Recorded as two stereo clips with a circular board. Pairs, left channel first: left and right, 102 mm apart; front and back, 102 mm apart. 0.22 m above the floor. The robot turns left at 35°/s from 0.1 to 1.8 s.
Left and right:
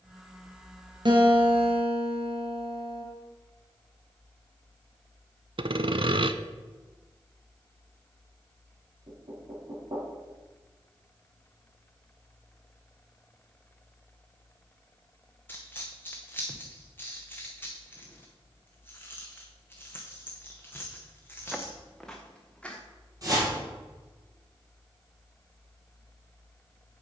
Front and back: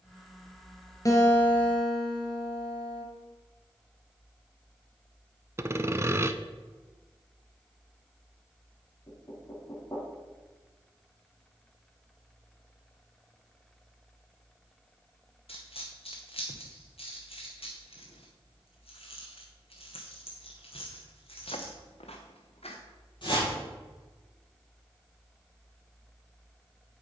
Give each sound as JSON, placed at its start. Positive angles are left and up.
{"t": 1.1, "sound": "a guitar", "azimuth_deg": -55, "distance_m": 2.0}
{"t": 5.6, "sound": "sawing", "azimuth_deg": -115, "distance_m": 0.5}
{"t": 9.1, "sound": "knocking", "azimuth_deg": -50, "distance_m": 4.5}
{"t": 15.5, "sound": "a dropped coin", "azimuth_deg": 20, "distance_m": 1.7}
{"t": 21.5, "sound": "footsteps", "azimuth_deg": -5, "distance_m": 1.5}
{"t": 23.2, "sound": "a whoosh", "azimuth_deg": -35, "distance_m": 4.0}